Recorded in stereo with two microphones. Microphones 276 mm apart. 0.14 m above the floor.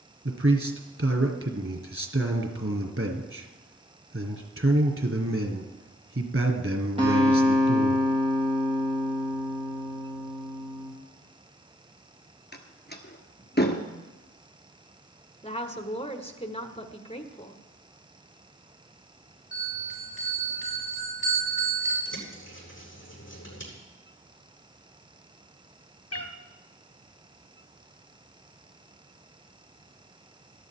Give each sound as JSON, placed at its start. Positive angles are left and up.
{"t": 0.2, "sound": "a man speaking", "side_deg": -50, "distance_m": 2.0}
{"t": 7.0, "sound": "a guitar", "side_deg": -20, "distance_m": 7.0}
{"t": 12.5, "sound": "a door slam", "side_deg": 35, "distance_m": 1.5}
{"t": 15.4, "sound": "a woman speaking", "side_deg": 20, "distance_m": 1.2}
{"t": 19.5, "sound": "a bell", "side_deg": -60, "distance_m": 8.0}
{"t": 22.1, "sound": "a bird", "side_deg": 45, "distance_m": 8.0}
{"t": 26.1, "sound": "a cat meowing", "side_deg": 65, "distance_m": 1.3}